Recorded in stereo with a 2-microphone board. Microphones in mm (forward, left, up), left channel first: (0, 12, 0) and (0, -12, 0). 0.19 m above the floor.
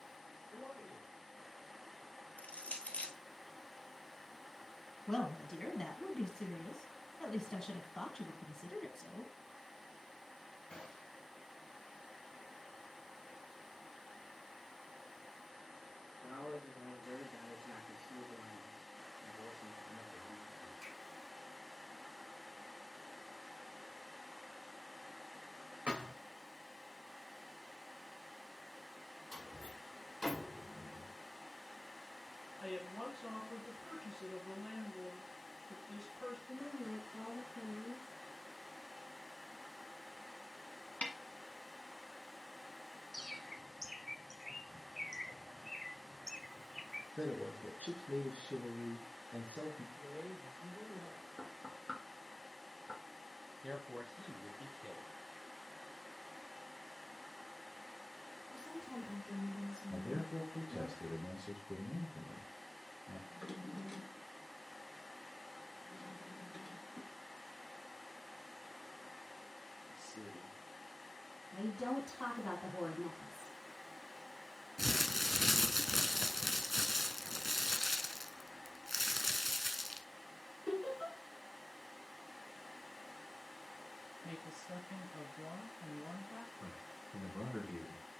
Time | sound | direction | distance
0.5 | a man speaking | 15° right (ahead or behind) | 5.5 m
2.4 | crushing | 80° left | 1.2 m
5.1 | a woman speaking | 15° left (ahead or behind) | 1.7 m
10.7 | a gunshot | 30° left (ahead or behind) | 2.5 m
16.2 | a man speaking | 45° right (ahead or behind) | 3.5 m
20.8 | a finger snap | centre (ahead or behind) | 5.5 m
25.9 | a thud | 45° right (ahead or behind) | 4 m
29.3 | a door slam | 10° left (ahead or behind) | 5 m
32.6 | a woman speaking | 20° right (ahead or behind) | 1.5 m
36.5 | a woman speaking | 5° left (ahead or behind) | 2 m
41.0 | a snare drum | 50° left (ahead or behind) | 1.3 m
43.1 | a bird | 10° left (ahead or behind) | 0.7 m
47.2 | a man speaking | 60° right (ahead or behind) | 2.5 m
49.9 | a woman speaking | 5° left (ahead or behind) | 5.5 m
51.4 | knocking | 15° left (ahead or behind) | 1.8 m
53.6 | a man speaking | 10° left (ahead or behind) | 1.2 m
58.5 | a woman speaking | 25° right (ahead or behind) | 4.5 m
59.9 | a man speaking | 20° right (ahead or behind) | 2.5 m
63.3 | a drawer | 15° left (ahead or behind) | 1.1 m
69.9 | a man speaking | 5° right (ahead or behind) | 5 m
71.5 | a woman speaking | 20° left (ahead or behind) | 4.5 m
74.8 | crumpling | 10° left (ahead or behind) | 0.6 m
80.7 | laughter | 5° right (ahead or behind) | 2.5 m
84.2 | a woman speaking | centre (ahead or behind) | 1.5 m
86.6 | a man speaking | 15° left (ahead or behind) | 1.7 m